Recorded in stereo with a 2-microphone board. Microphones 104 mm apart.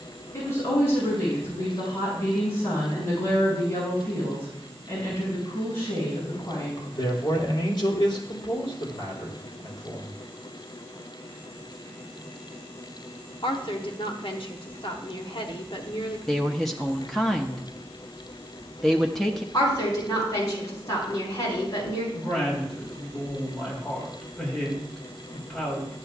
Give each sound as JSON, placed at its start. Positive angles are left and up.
{"t": 0.3, "sound": "a woman speaking", "side_deg": 30, "distance_m": 5.5}
{"t": 6.9, "sound": "a man speaking", "side_deg": 50, "distance_m": 2.5}
{"t": 13.4, "sound": "a woman speaking", "side_deg": 60, "distance_m": 1.2}
{"t": 16.3, "sound": "a woman speaking", "side_deg": 5, "distance_m": 0.6}
{"t": 19.5, "sound": "a woman speaking", "side_deg": 35, "distance_m": 5.5}
{"t": 22.1, "sound": "a woman speaking", "side_deg": 5, "distance_m": 4.0}